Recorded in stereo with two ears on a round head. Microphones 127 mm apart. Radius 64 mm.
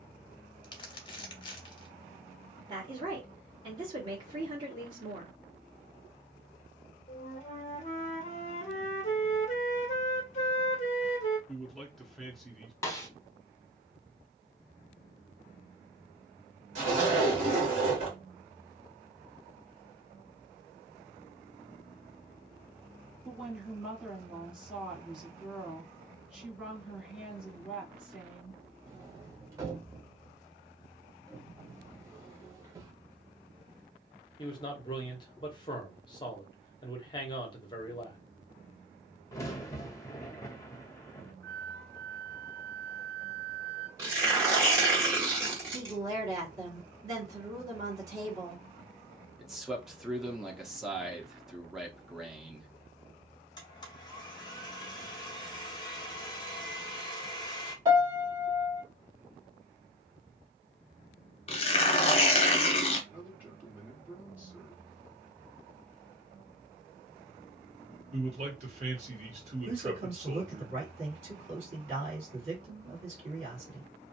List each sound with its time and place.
0.6 s crumpling: 35° left (ahead or behind), 0.7 m
2.7 s a woman speaking: 30° right (ahead or behind), 1.4 m
7.1 s a flute: 50° left (ahead or behind), 0.8 m
11.5 s a man speaking: centre (ahead or behind), 0.7 m
12.8 s a snare drum: 20° left (ahead or behind), 0.7 m
16.8 s a zipper: 50° right (ahead or behind), 1.8 m
23.2 s a woman speaking: 5° right (ahead or behind), 1.7 m
28.9 s a sliding door: 20° right (ahead or behind), 0.9 m
34.4 s a man speaking: 30° left (ahead or behind), 0.8 m
39.3 s a crack: 20° left (ahead or behind), 0.6 m
41.4 s a flute: 10° left (ahead or behind), 0.8 m
44.0 s tearing paper: 20° right (ahead or behind), 1.6 m
45.7 s a woman speaking: 25° right (ahead or behind), 1.0 m
49.4 s a man speaking: centre (ahead or behind), 0.6 m
53.6 s a blender: 30° left (ahead or behind), 0.9 m
57.9 s a piano: 25° right (ahead or behind), 1.4 m
61.5 s tearing paper: 40° left (ahead or behind), 0.7 m
63.1 s a man speaking: 15° right (ahead or behind), 1.6 m
68.1 s a man speaking: 50° right (ahead or behind), 1.4 m
69.7 s a man speaking: 45° right (ahead or behind), 1.9 m